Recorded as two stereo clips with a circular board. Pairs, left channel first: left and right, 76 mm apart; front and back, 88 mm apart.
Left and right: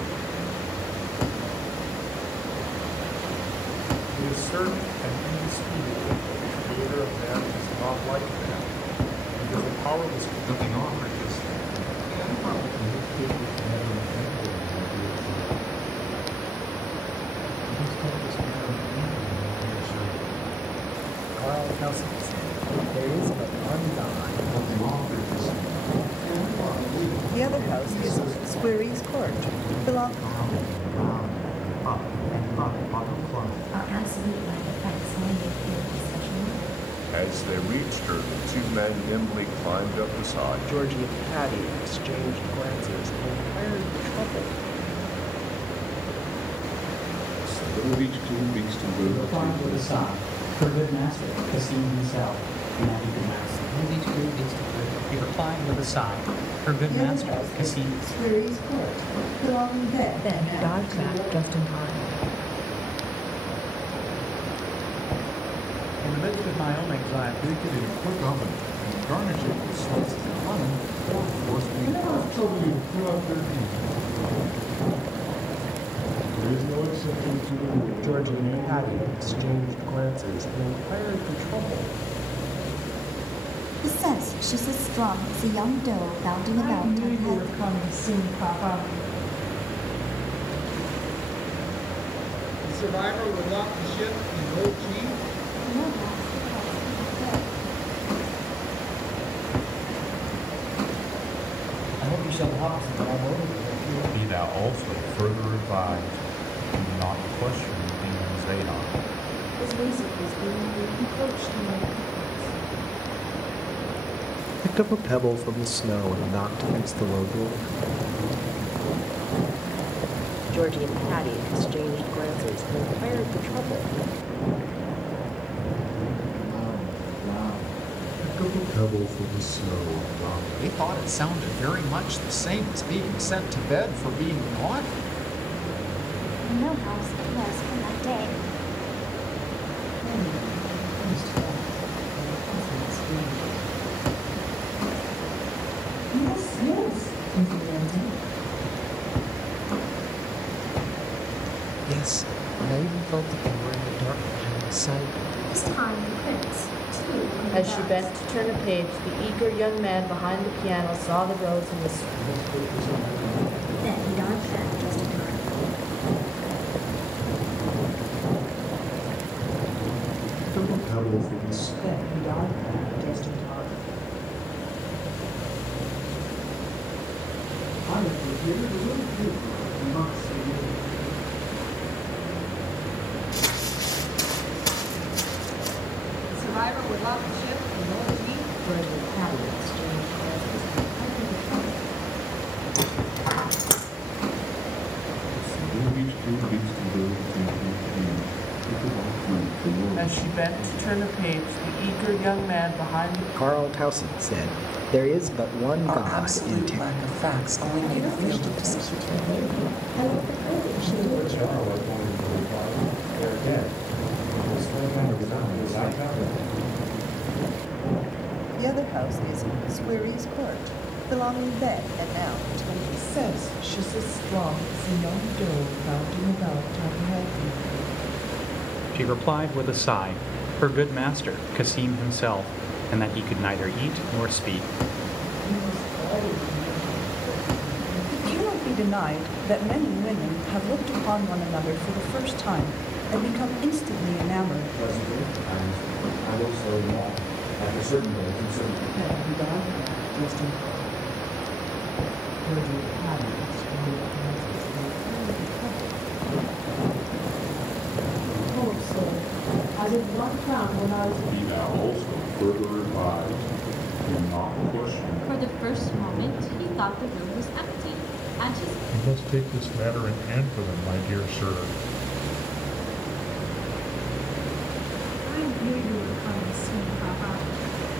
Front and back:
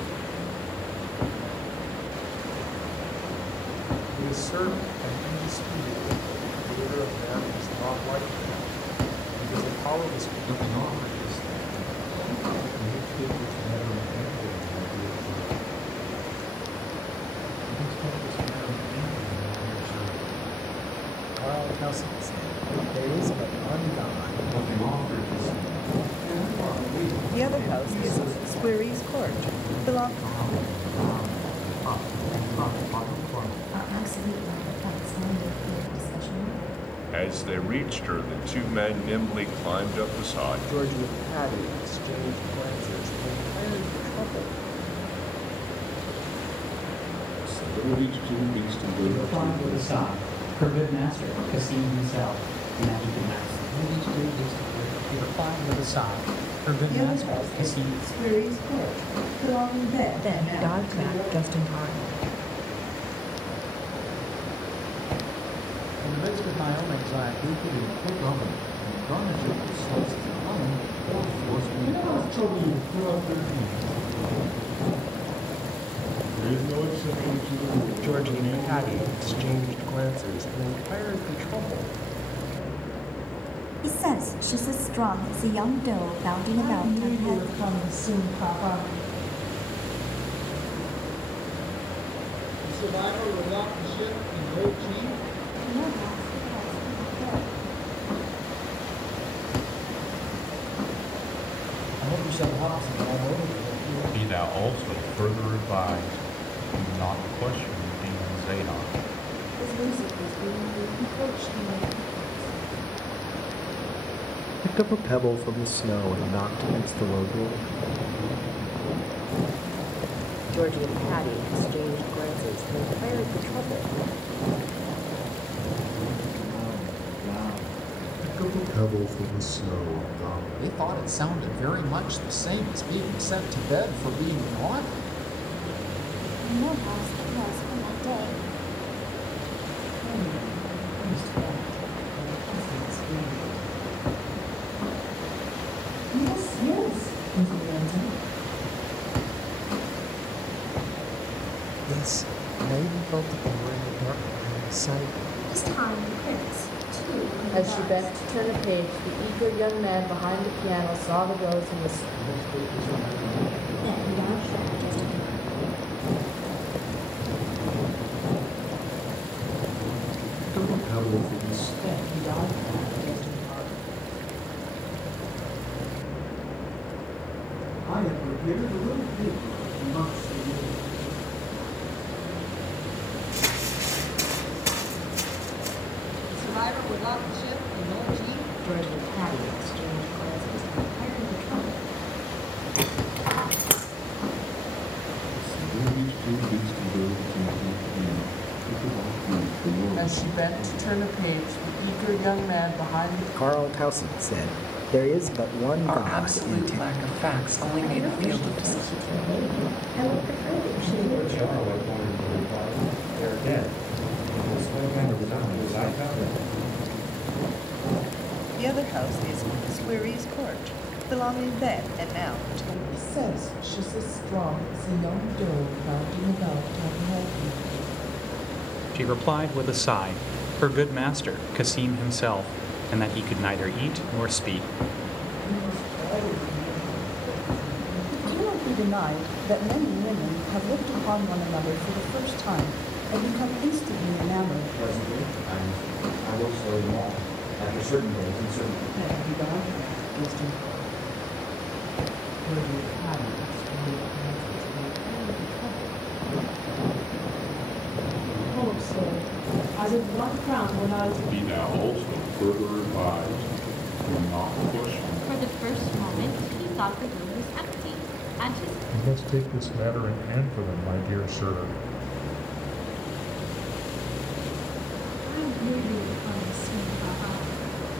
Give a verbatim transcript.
It is certain and indisputable that the Creator of man is not like man. He is a powerless creature. Nothing offered is Carl Kelsey's days of undone. Nothing offered is The other house is Squeries Court. Belong. As they reached her, the two men nimbly climbed up beside her. Georgie and Patty exchanged glances entirely troubled. So they reached two weeks to go to the side. Her good master, Cassim himself, commanded the master. They reached two weeks to go. They replied with a sigh. Her good master, Cassim. Squeries Court. Belonging there. Then he dived back just in time. In the midst of my own anxiety, we could cook oven and garnish it with slices of lemon or force meat. You know, I told you to throw out their feet. There is no exception to the rule. Georgie and Patty exchanged glances and inquired for trouble. He says she's as strong as a young doe bounding about on head. You're coming soon, Papa. The survivor will lock the ship in Old Chief. No, that's the problem. I hope you shall have some more. Be thou also further advised, do not question King Zadok. His music is being reproached in my picked up a pebble from the snow and knocked against the low door. Georgie and Patty exchanged glances and inquired for trouble. Picked up a pebble from the snow and knocked. They thought it sounded very much the same as being sent to bed for being naughty. No house that was from that day. Yes, yes, Yes, and I even felt that they were in the dark behind the sight. This time the prince, too. As she bent to turn a page, the eager young man behind the piano saw the rose in the street. Then he dived back just in time. Don't pebble things. Then he dived back just in time. I have prepared a little paper you must see. Survivor would lock the ship in Old Chief. Georgie and Patty exchanged glances and inquired for trouble. As she bent to turn a page, the eager young man behind the... Carl Towson said, there is but one Our God absolute in lack of facts only made a field of this. They're dead. The other house is Squeries Court, belonging then and now. He says she's as strong as a young doe bounding about on head. She replied with a sigh, her good master, Cassim himself, and that he could neither eat nor speak. It cannot be denied that men and women have looked upon one another for the first time and become instantly enamored. Presently, I will so long, after certain days and certain days. And God, just in Oh, sir, I did not found when I was... Be thou also further advised, do not question. For the first moment, he thought the room was empty, and his... You must take this matter in hand for them, my dear sir.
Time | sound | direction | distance
4.2 | a man speaking | 35° left | 1.8 m
10.5 | a man speaking | 170° left | 4 m
12.8 | a man speaking | 55° left | 7 m
17.7 | a man speaking | 110° right | 4 m
21.4 | a man speaking | 140° right | 1.6 m
24.5 | a man speaking | 65° left | 8 m
27.3 | a woman speaking | 50° left | 1.2 m
30.2 | a man speaking | 55° left | 3.5 m
33.7 | a woman speaking | 150° right | 2.5 m
37.1 | a man speaking | 100° right | 1.3 m
40.7 | a woman speaking | 5° left | 1.1 m
47.5 | a man speaking | 170° right | 5.5 m
49.0 | a man speaking | 100° left | 6.5 m
53.5 | a man speaking | straight behind | 3.5 m
55.1 | a man speaking | 175° left | 1.8 m
56.9 | a woman speaking | 60° left | 6 m
60.2 | a woman speaking | 130° left | 1.0 m
66.0 | a man speaking | 155° left | 1.6 m
67.4 | a man speaking | 175° right | 2.5 m
71.8 | a man speaking | 145° left | 3.5 m
76.4 | a man speaking | 100° right | 3.5 m
78.0 | a woman speaking | 95° right | 2 m
83.8 | a woman speaking | 120° right | 2 m
86.6 | a woman speaking | 160° right | 2.5 m
92.7 | a woman speaking | 175° left | 4.5 m
95.5 | a woman speaking | 125° left | 2.0 m
102.0 | a man speaking | 160° right | 7 m
104.1 | a man speaking | 60° right | 1.8 m
109.6 | a woman speaking | 170° right | 6 m
111.0 | a woman speaking | 155° right | 5 m
114.6 | a man speaking | straight ahead | 0.8 m
120.5 | a woman speaking | 20° right | 1.4 m
126.4 | a man speaking | 95° left | 6 m
128.2 | a man speaking | 130° left | 4 m
130.6 | a woman speaking | straight behind | 2.0 m
136.4 | a woman speaking | 170° left | 2.5 m
140.0 | a woman speaking | 60° left | 7 m
146.1 | a woman speaking | 60° left | 7 m
151.9 | a man speaking | 165° right | 1.0 m
155.5 | a woman speaking | 50° left | 3 m
157.5 | a woman speaking | 170° left | 1.2 m
162.1 | a man speaking | 75° left | 9 m
163.8 | a woman speaking | 170° right | 6 m
170.4 | a man speaking | 70° left | 4 m
171.8 | a woman speaking | 75° left | 9 m
177.8 | a man speaking | 65° left | 10 m
183.3 | crumpling | 120° left | 5 m
186.3 | a woman speaking | 150° right | 3.5 m
188.6 | a woman speaking | 95° left | 4 m
192.8 | a dropped coin | 110° left | 2 m
195.4 | a man speaking | 150° right | 6.5 m
200.0 | a woman speaking | 35° left | 2.5 m
203.4 | a man speaking | 25° right | 0.9 m
205.8 | a woman speaking | 110° right | 2 m
207.8 | a woman speaking | 115° left | 5.5 m
210.8 | a man speaking | 65° left | 6.5 m
215.1 | a man speaking | 125° right | 1.5 m
218.6 | a woman speaking | 95° right | 1.4 m
222.9 | a woman speaking | 175° right | 1.7 m
228.9 | a man speaking | 75° left | 0.9 m
235.4 | a woman speaking | 65° left | 7.5 m
238.1 | a woman speaking | straight behind | 2 m
244.8 | a man speaking | 85° left | 9 m
249.0 | a woman speaking | 140° right | 4.5 m
252.4 | a woman speaking | 65° right | 1.6 m
258.5 | a woman speaking | 85° left | 10 m
261.3 | a man speaking | 75° left | 6 m
265.3 | a woman speaking | 75° left | 3 m
268.9 | a man speaking | 160° left | 1.2 m
275.2 | a woman speaking | 155° right | 4.5 m